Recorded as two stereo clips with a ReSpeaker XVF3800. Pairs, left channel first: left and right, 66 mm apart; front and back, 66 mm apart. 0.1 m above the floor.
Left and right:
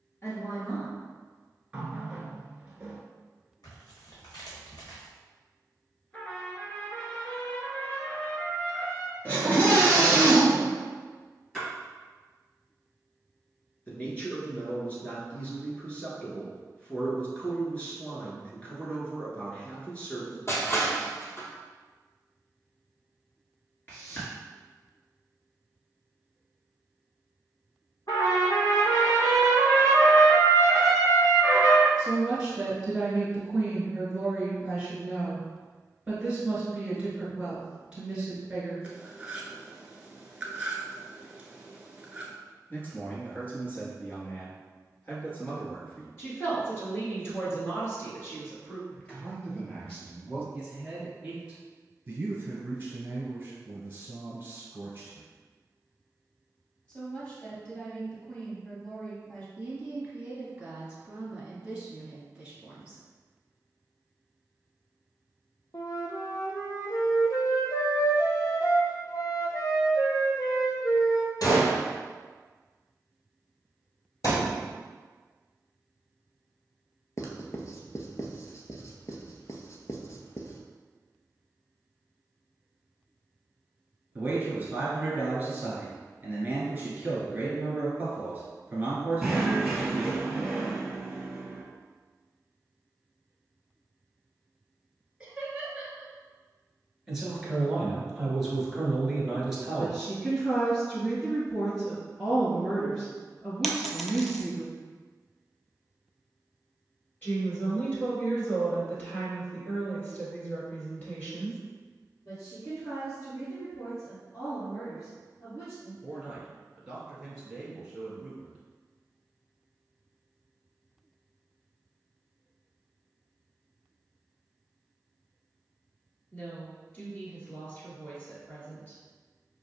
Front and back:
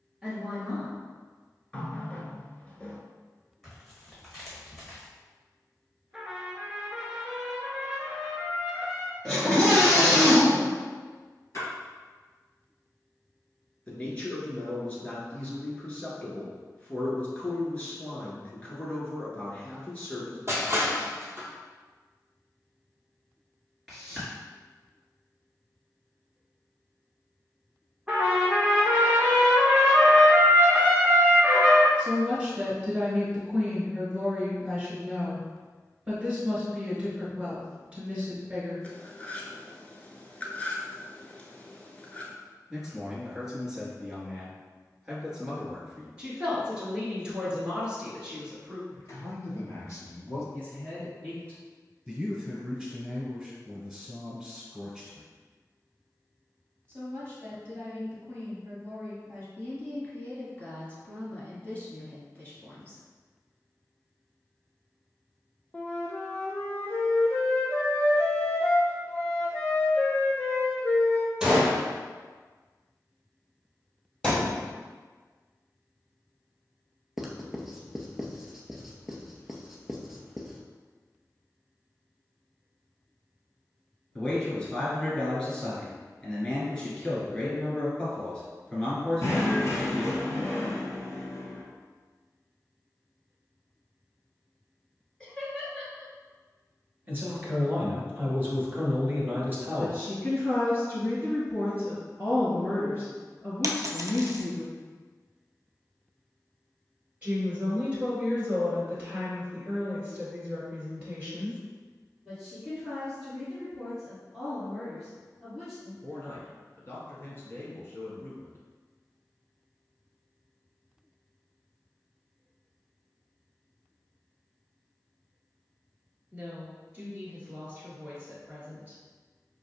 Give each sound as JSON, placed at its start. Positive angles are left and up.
{"t": 0.2, "sound": "a woman speaking", "azimuth_deg": 105, "distance_m": 1.4}
{"t": 1.7, "sound": "a running tap", "azimuth_deg": -45, "distance_m": 0.8}
{"t": 3.6, "sound": "tearing paper", "azimuth_deg": 85, "distance_m": 1.5}
{"t": 6.1, "sound": "a trumpet", "azimuth_deg": 115, "distance_m": 0.7}
{"t": 9.2, "sound": "a scream", "azimuth_deg": 75, "distance_m": 1.6}
{"t": 11.5, "sound": "a splash", "azimuth_deg": 15, "distance_m": 2.0}
{"t": 13.9, "sound": "a man speaking", "azimuth_deg": 50, "distance_m": 1.2}
{"t": 20.5, "sound": "crushing", "azimuth_deg": 135, "distance_m": 1.1}
{"t": 23.9, "sound": "a whoosh", "azimuth_deg": 80, "distance_m": 1.7}
{"t": 28.1, "sound": "a trumpet", "azimuth_deg": 100, "distance_m": 1.1}
{"t": 32.0, "sound": "a woman speaking", "azimuth_deg": -145, "distance_m": 1.5}
{"t": 38.8, "sound": "cutlery clinking", "azimuth_deg": -35, "distance_m": 0.7}
{"t": 42.7, "sound": "a man speaking", "azimuth_deg": 110, "distance_m": 1.2}
{"t": 46.2, "sound": "a woman speaking", "azimuth_deg": 110, "distance_m": 1.5}
{"t": 48.9, "sound": "a man speaking", "azimuth_deg": 30, "distance_m": 1.9}
{"t": 50.5, "sound": "a man speaking", "azimuth_deg": -35, "distance_m": 1.6}
{"t": 52.1, "sound": "a man speaking", "azimuth_deg": -115, "distance_m": 1.5}
{"t": 56.9, "sound": "a woman speaking", "azimuth_deg": 155, "distance_m": 1.6}
{"t": 59.6, "sound": "a woman speaking", "azimuth_deg": -35, "distance_m": 1.3}
{"t": 65.7, "sound": "a flute", "azimuth_deg": 65, "distance_m": 0.7}
{"t": 71.4, "sound": "a gunshot", "azimuth_deg": 95, "distance_m": 1.3}
{"t": 74.2, "sound": "a thud", "azimuth_deg": 75, "distance_m": 1.6}
{"t": 77.2, "sound": "writing", "azimuth_deg": 95, "distance_m": 0.5}
{"t": 84.2, "sound": "a man speaking", "azimuth_deg": -65, "distance_m": 1.3}
{"t": 89.2, "sound": "knocking", "azimuth_deg": -10, "distance_m": 1.4}
{"t": 95.2, "sound": "laughter", "azimuth_deg": -45, "distance_m": 1.3}
{"t": 97.1, "sound": "a man speaking", "azimuth_deg": -170, "distance_m": 1.2}
{"t": 99.8, "sound": "a woman speaking", "azimuth_deg": 10, "distance_m": 1.9}
{"t": 103.6, "sound": "a dropped coin", "azimuth_deg": 175, "distance_m": 0.5}
{"t": 107.2, "sound": "a woman speaking", "azimuth_deg": 125, "distance_m": 1.7}
{"t": 112.2, "sound": "a woman speaking", "azimuth_deg": 70, "distance_m": 1.9}
{"t": 116.0, "sound": "a man speaking", "azimuth_deg": -10, "distance_m": 1.5}
{"t": 126.3, "sound": "a woman speaking", "azimuth_deg": 135, "distance_m": 1.4}